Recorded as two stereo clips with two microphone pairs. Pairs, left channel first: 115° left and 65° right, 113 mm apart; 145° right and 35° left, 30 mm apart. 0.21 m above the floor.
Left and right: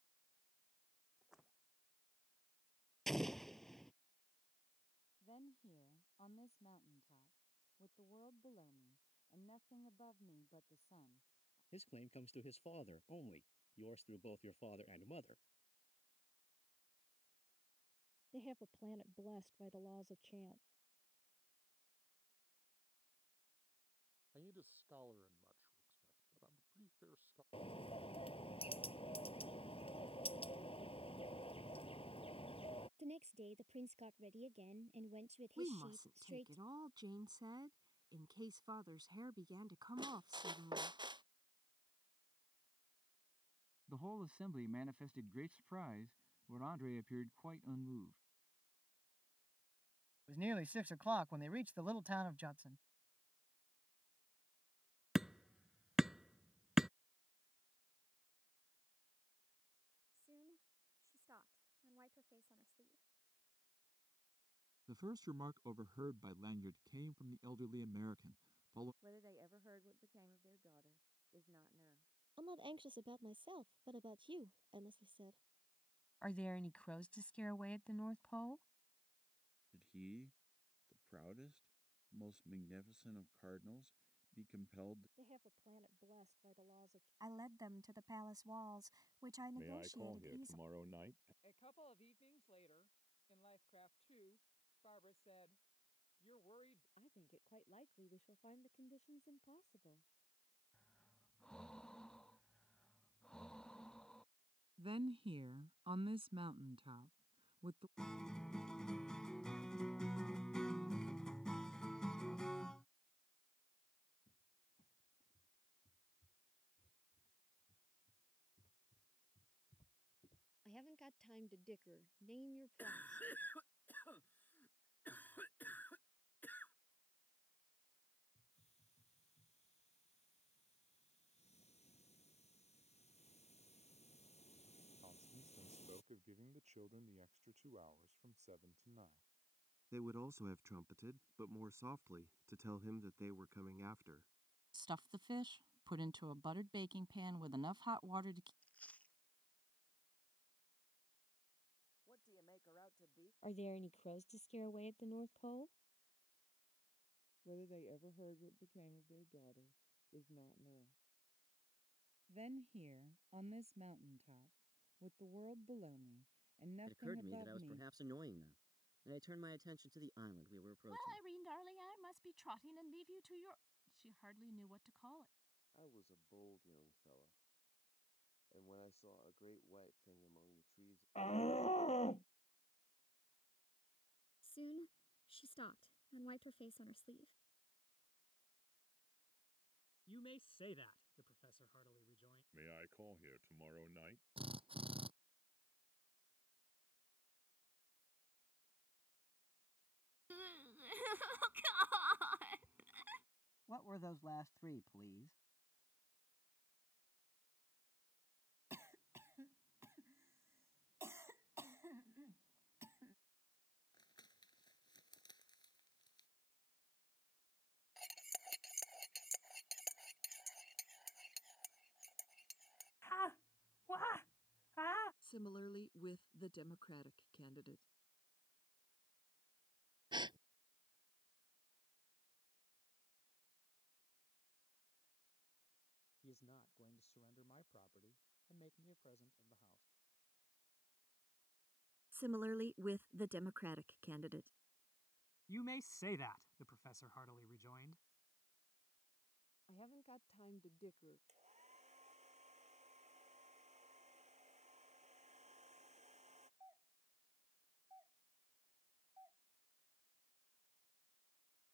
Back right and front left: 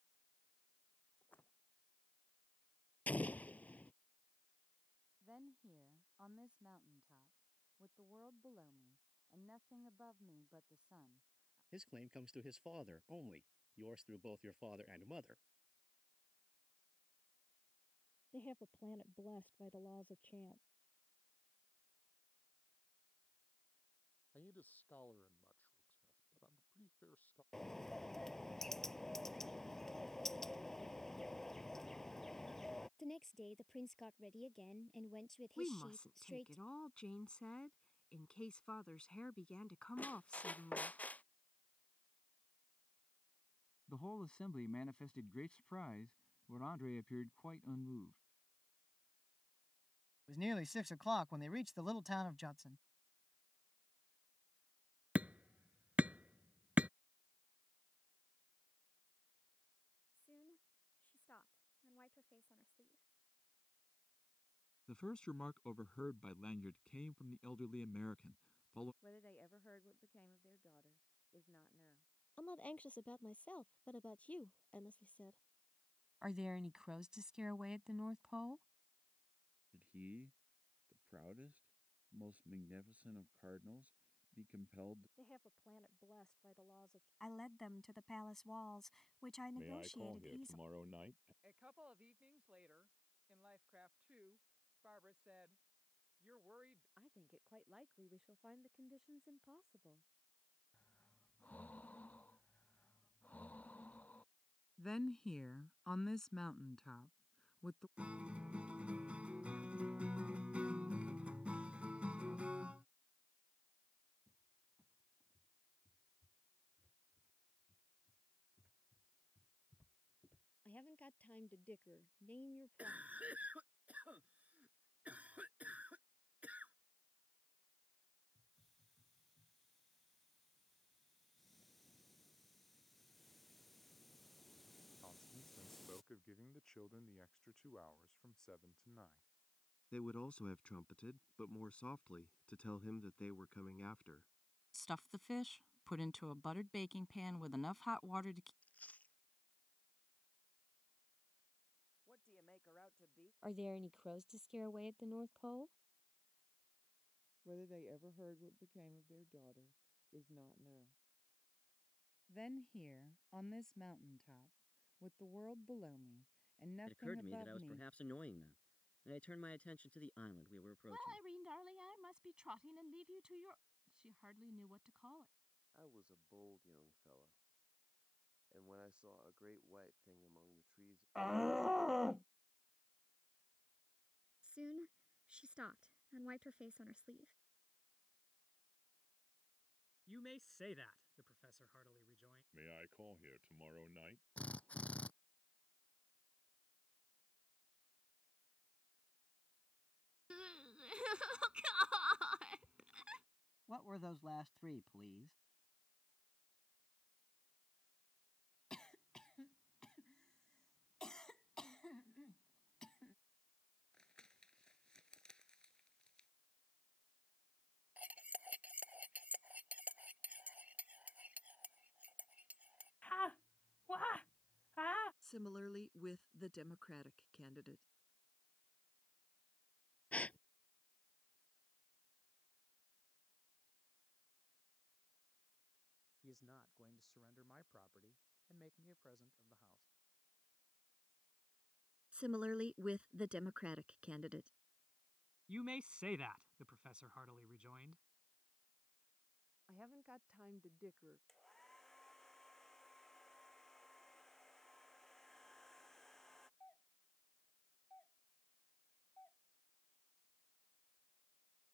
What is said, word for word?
Then here, on this mountain top, with the world below me, and nothing above me but the sun. His claim comes to his father only, yours through both your father and mother. They have a planet blessed by the laws of chance. I ain't a scholar in much, Rooksmith, but I'm a pretty fair scholar. The next day, the prince got ready again and went with his we sheep mustn't straight... take it all, Jane said, in case father's hair began to come off suddenly. The whole assembly manifested great surprise, where Andre appeared quite unmoved. It was nearly six o'clock when they reached the little town of Judson. Soon, she stopped and wiped her face on her sleeve. The first remark overheard by Lanyard came from the elderly American, followed... Whether they ever heard what became of their daughter is not known. I'm not anxious about myself, but about you, Annesley said. Are there any crows to scare away at the North Pole? Did he, the proudest, most magnificent of cardinals, be compelled... They have a planet blessed by the laws of... I led them to the palace walls, which I negotiated easily. May I call here easily. Tomorrow night? A couple of evenings later, in Lifecraft two, Barbara said, "You're worried..." I think it quite likely we shall find the conditions impossible. Then here, on this mountain top, with the... I haven't got time to dicker. Name your price. Constance then spoke of giving the children the extra two hours from seven to nine. They would also have trumpeted, but more softly, to tell him that they were coming after. Stuff the fish, put into a buttered baking pan with enough hot water to keep... What do you make her out to be? Are there any crows to scare away at the North Pole? Whether they ever heard what became of their daughter is not known. Then here, on this mountain top, with the world below me, and nothing above me... It occurred to me that I was perhaps annoying them, and I turned my attention to the island we were approaching. Well, Irene, darling, I must be trotting and leave you to your... She hardly knew what to call it. I was a bold young fella, and when I saw a great white thing among the trees... Soon, she stopped and wiped her face on her sleeve. You may say that, the professor heartily rejoined. May I call here tomorrow night? Oh, God! What were those last three, please? Similarly with the Democratic candidate. He is not going to surrender my property and make me a present of the house. Similarly with the Democratic candidate. You may say that, the professor heartily rejoined. I haven't got time to dicker.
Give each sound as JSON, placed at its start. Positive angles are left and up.
{"t": 1.2, "sound": "a splash", "azimuth_deg": -155}
{"t": 3.1, "sound": "an explosion", "azimuth_deg": -160}
{"t": 5.2, "sound": "a woman speaking", "azimuth_deg": 90}
{"t": 11.7, "sound": "a man speaking", "azimuth_deg": 105}
{"t": 18.3, "sound": "a woman speaking", "azimuth_deg": -155}
{"t": 24.3, "sound": "a man speaking", "azimuth_deg": -140}
{"t": 27.5, "sound": "a bird", "azimuth_deg": 145}
{"t": 33.0, "sound": "a woman speaking", "azimuth_deg": -65}
{"t": 35.6, "sound": "a woman speaking", "azimuth_deg": -100}
{"t": 40.0, "sound": "a squeak", "azimuth_deg": -115}
{"t": 43.9, "sound": "a man speaking", "azimuth_deg": -135}
{"t": 50.3, "sound": "a man speaking", "azimuth_deg": -25}
{"t": 55.1, "sound": "hammering", "azimuth_deg": 15}
{"t": 60.1, "sound": "a woman speaking", "azimuth_deg": -130}
{"t": 64.9, "sound": "a man speaking", "azimuth_deg": -100}
{"t": 69.0, "sound": "a woman speaking", "azimuth_deg": -125}
{"t": 72.4, "sound": "a woman speaking", "azimuth_deg": -110}
{"t": 76.2, "sound": "a woman speaking", "azimuth_deg": 45}
{"t": 79.7, "sound": "a man speaking", "azimuth_deg": 15}
{"t": 85.2, "sound": "a woman speaking", "azimuth_deg": -75}
{"t": 87.2, "sound": "a woman speaking", "azimuth_deg": -75}
{"t": 89.6, "sound": "a man speaking", "azimuth_deg": 0}
{"t": 91.4, "sound": "a woman speaking", "azimuth_deg": 85}
{"t": 97.0, "sound": "a woman speaking", "azimuth_deg": 110}
{"t": 100.7, "sound": "breathing", "azimuth_deg": -165}
{"t": 104.8, "sound": "a woman speaking", "azimuth_deg": -75}
{"t": 108.0, "sound": "a guitar", "azimuth_deg": 30}
{"t": 114.3, "sound": "a cupboard door", "azimuth_deg": 95}
{"t": 120.7, "sound": "a woman speaking", "azimuth_deg": -160}
{"t": 122.8, "sound": "a cough", "azimuth_deg": 40}
{"t": 128.3, "sound": "a hiss", "azimuth_deg": 135}
{"t": 135.0, "sound": "a man speaking", "azimuth_deg": -75}
{"t": 139.9, "sound": "a man speaking", "azimuth_deg": -120}
{"t": 144.7, "sound": "a woman speaking", "azimuth_deg": -60}
{"t": 148.6, "sound": "chewing", "azimuth_deg": -170}
{"t": 152.1, "sound": "a man speaking", "azimuth_deg": 165}
{"t": 153.4, "sound": "a woman speaking", "azimuth_deg": 110}
{"t": 157.4, "sound": "a woman speaking", "azimuth_deg": 105}
{"t": 162.3, "sound": "a woman speaking", "azimuth_deg": -70}
{"t": 166.9, "sound": "a man speaking", "azimuth_deg": -115}
{"t": 170.9, "sound": "a woman speaking", "azimuth_deg": 20}
{"t": 175.7, "sound": "a man speaking", "azimuth_deg": 90}
{"t": 181.2, "sound": "a shout", "azimuth_deg": 115}
{"t": 184.4, "sound": "a woman speaking", "azimuth_deg": 85}
{"t": 190.1, "sound": "a man speaking", "azimuth_deg": 135}
{"t": 192.5, "sound": "a man speaking", "azimuth_deg": 0}
{"t": 194.4, "sound": "a drill", "azimuth_deg": -105}
{"t": 200.3, "sound": "crying", "azimuth_deg": 0}
{"t": 203.7, "sound": "a man speaking", "azimuth_deg": 140}
{"t": 208.7, "sound": "a cough", "azimuth_deg": -105}
{"t": 213.9, "sound": "crumpling", "azimuth_deg": 160}
{"t": 218.0, "sound": "cutlery clinking", "azimuth_deg": 20}
{"t": 223.0, "sound": "a scream", "azimuth_deg": 180}
{"t": 225.2, "sound": "a woman speaking", "azimuth_deg": 145}
{"t": 230.1, "sound": "a gasp", "azimuth_deg": -110}
{"t": 236.2, "sound": "a man speaking", "azimuth_deg": 135}
{"t": 242.1, "sound": "a woman speaking", "azimuth_deg": 0}
{"t": 245.5, "sound": "a man speaking", "azimuth_deg": 65}
{"t": 249.7, "sound": "a woman speaking", "azimuth_deg": 85}
{"t": 251.3, "sound": "a hair dryer", "azimuth_deg": -65}
{"t": 256.6, "sound": "a doorbell", "azimuth_deg": -130}